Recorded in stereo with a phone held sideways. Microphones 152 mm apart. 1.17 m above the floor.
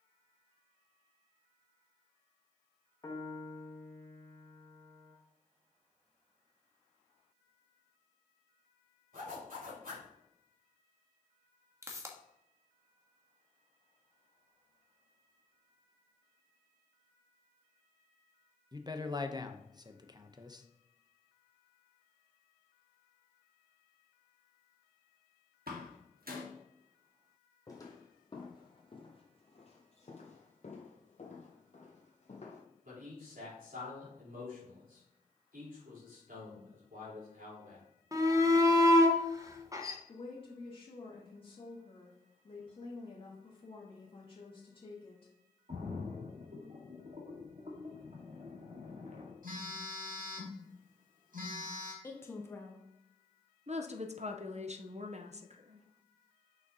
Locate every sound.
3.0 s a piano: 25° left (ahead or behind), 1.0 m
9.1 s a zipper: 65° right (ahead or behind), 3.5 m
11.8 s a pop: 20° right (ahead or behind), 1.0 m
18.7 s a man speaking: 25° right (ahead or behind), 0.7 m
25.7 s a door slam: 80° right, 1.4 m
27.7 s footsteps: 20° left (ahead or behind), 2 m; by 32.6 s 45° left (ahead or behind), 2.5 m
32.9 s a man speaking: 70° right (ahead or behind), 3.5 m
38.1 s a shout: 20° right (ahead or behind), 1.1 m
40.1 s a woman speaking: 40° left (ahead or behind), 1.5 m
45.7 s a splash: 50° right (ahead or behind), 1.6 m
49.4 s a phone buzzing: 60° right (ahead or behind), 1.5 m
52.0 s a woman speaking: 15° left (ahead or behind), 0.7 m
53.7 s a woman speaking: 45° right (ahead or behind), 0.6 m